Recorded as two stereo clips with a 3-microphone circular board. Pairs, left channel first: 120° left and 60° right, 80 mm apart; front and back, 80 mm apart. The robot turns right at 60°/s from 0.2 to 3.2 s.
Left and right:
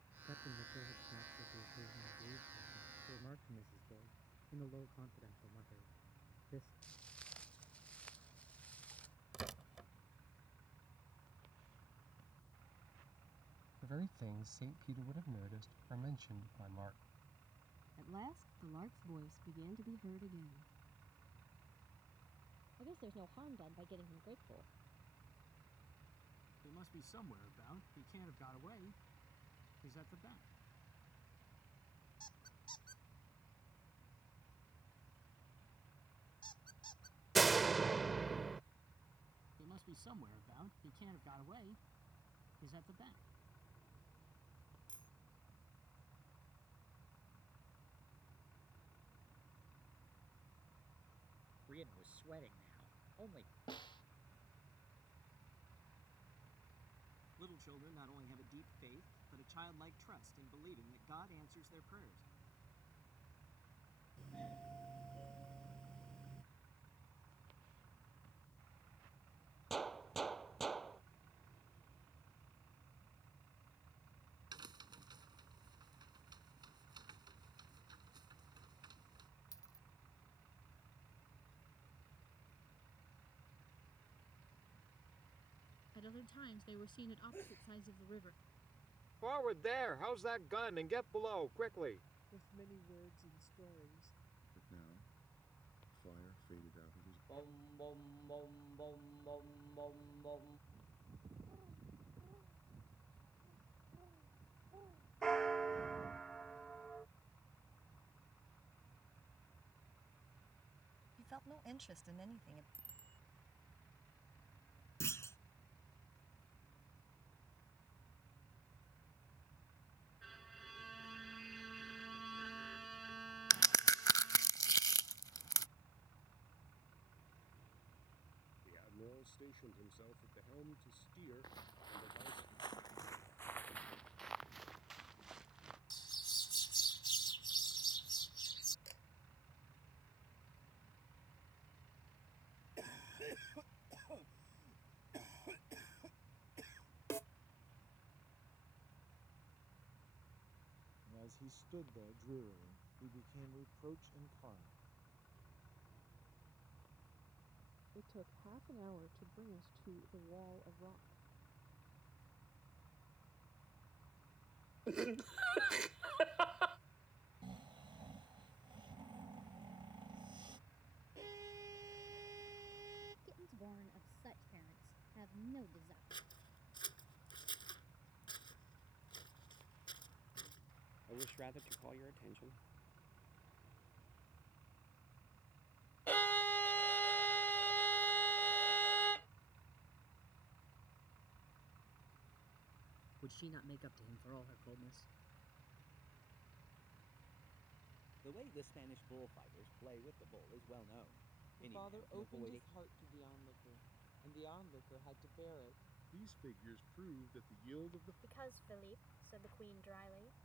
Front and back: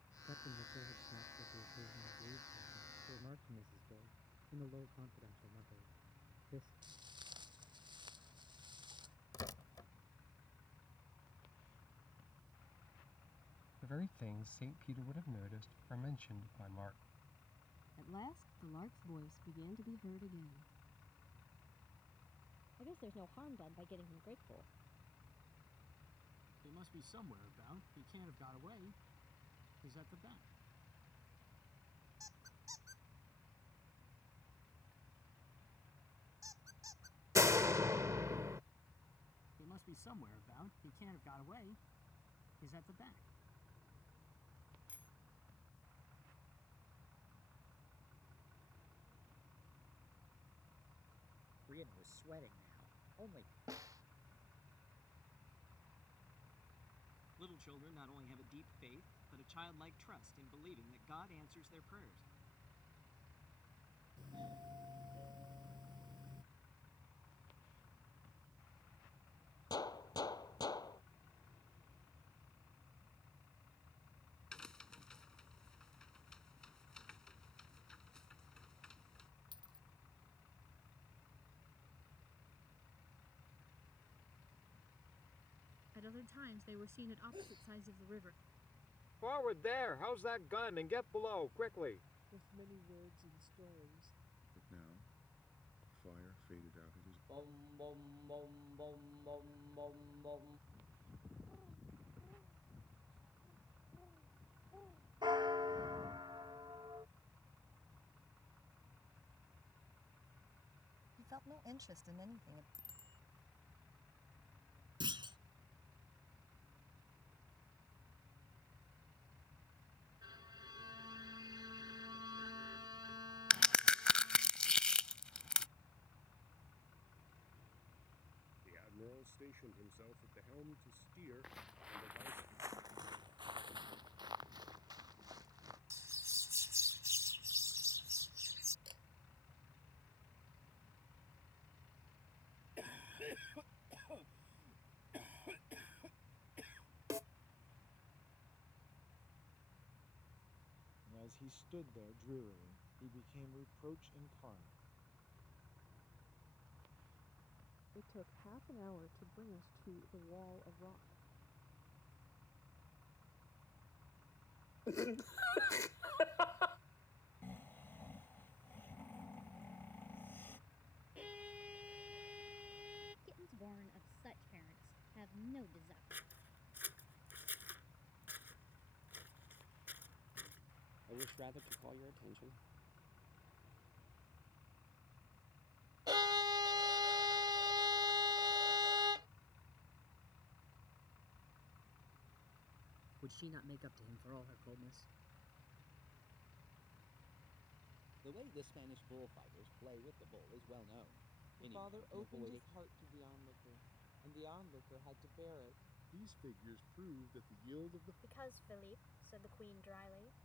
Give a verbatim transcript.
Captain Mitchell had snapped at the occasional breeze session to remark to Missus Gay, in a low, confidential mutter, "This..." The very things Saint Peter would have noticed are mentioned by Mark. At last, the lark's voice began to be heard again. I guess there's no harm done by getting him grateful. He must be somewhere about. He can't have got away. He's at the back. He must be somewhere about. He can't have got away. He's at the back. Brian was sweating now. Only... Little children not only have a deep faith, but a childlike trust in believing that God answers their prayers. At other times, they were seen at opposite sides of the river. Forward there! How's that gun? And get below, quickly! With many words and storms. But now, the fire faded out of his... Bum, bum, bum, bum, bum, bum, bum. He felt no interest in anything. The Admiral stationed himself at the helm to steer and advise As he stood there drearily, he became reproach incarnate. It took half an hour to bring us to the wall of rock. Kittens born of such parents have no desire. I wish rather to call your attention Would she not make up to him for all her coldness? The way the Spanish bullfighters play with the bull is well known. The anyway, father opened his heart to the onlooker, and the onlooker had to bear it. These figures prove that the yield of the... Because, Philippe, said the queen dryly,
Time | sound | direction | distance
0.2 | a man speaking | straight ahead | ?
6.8 | footsteps | 165° right | ?
9.3 | tearing paper | 20° left | ?
13.8 | a man speaking | 70° right | ?
18.0 | a woman speaking | 30° right | ?
22.8 | a woman speaking | 70° right | ?
26.6 | a man speaking | 160° left | ?
32.2 | a squeak | 135° left | ?
37.4 | a door slam | 150° right | ?
39.6 | a man speaking | 55° right | ?
44.9 | a bicycle bell | 110° left | ?
51.7 | a man speaking | 135° right | ?
53.7 | a snare drum | 135° left | ?
57.4 | a man speaking | 100° right | ?
64.2 | a doorbell | 160° right | ?
69.7 | a gunshot | 30° left | ?
74.5 | a crack | 80° right | ?
79.5 | a dropped coin | 160° left | ?
85.9 | a woman speaking | 125° left | ?
87.3 | a sneeze | straight behind | ?
89.2 | a woman speaking | 40° left | ?
92.3 | a woman speaking | 170° left | ?
94.5 | a man speaking | 100° left | ?
97.3 | singing | 150° left | ?
100.7 | a bird | 90° right | ?
105.2 | a bell | 160° right | ?
111.2 | a woman speaking | 145° right | ?
112.7 | a bicycle bell | 170° right | ?
115.0 | a clunk | 175° left | ?
120.2 | a violin | 150° right | ?
123.5 | a crack | 75° left | ?
128.7 | a man speaking | 120° left | ?
131.4 | footsteps | 90° left | ?
135.9 | a bird | 130° left | ?
138.8 | a camera shutter | 170° left | ?
142.8 | a cough | 110° right | ?
147.1 | a snare drum | 155° left | ?
151.1 | a man speaking | 100° right | ?
157.9 | a woman speaking | 55° right | ?
164.9 | laughter | 15° left | ?
167.4 | snoring | 65° right | ?
171.2 | a violin | 105° right | ?
173.2 | a woman speaking | 100° right | ?
176.1 | scissors | 115° left | ?
181.1 | a man speaking | 175° right | ?
186.1 | a violin | straight behind | ?
193.2 | a man speaking | 145° left | ?
198.2 | a man speaking | straight behind | ?
201.6 | a woman speaking | 145° left | ?
206.1 | a man speaking | 160° right | ?
208.2 | a woman speaking | 60° left | ?